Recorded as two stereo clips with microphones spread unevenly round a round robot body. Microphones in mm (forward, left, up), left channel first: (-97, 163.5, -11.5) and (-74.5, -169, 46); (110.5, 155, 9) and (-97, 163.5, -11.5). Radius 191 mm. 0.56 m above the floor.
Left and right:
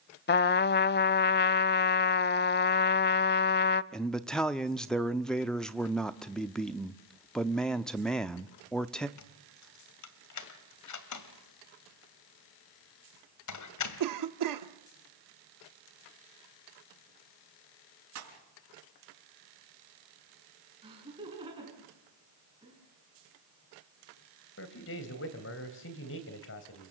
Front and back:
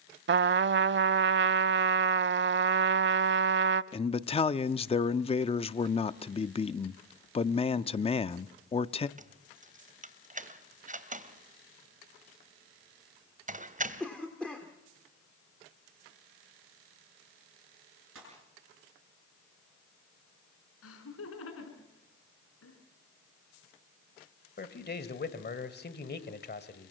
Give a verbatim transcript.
In battalions, their invaders were not to be beaten, but man to man, or ten. For a few days, the Wither murder seemed unique in atrocity.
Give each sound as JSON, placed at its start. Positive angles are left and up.
{"t": 0.3, "sound": "a trumpet", "azimuth_deg": 155, "distance_m": 0.5}
{"t": 3.9, "sound": "a man speaking", "azimuth_deg": 30, "distance_m": 0.6}
{"t": 9.2, "sound": "keys jangling", "azimuth_deg": 125, "distance_m": 2.0}
{"t": 14.0, "sound": "a cough", "azimuth_deg": -90, "distance_m": 1.4}
{"t": 18.1, "sound": "a pop", "azimuth_deg": -125, "distance_m": 6.0}
{"t": 20.8, "sound": "laughter", "azimuth_deg": -10, "distance_m": 6.0}
{"t": 24.6, "sound": "a man speaking", "azimuth_deg": 40, "distance_m": 2.5}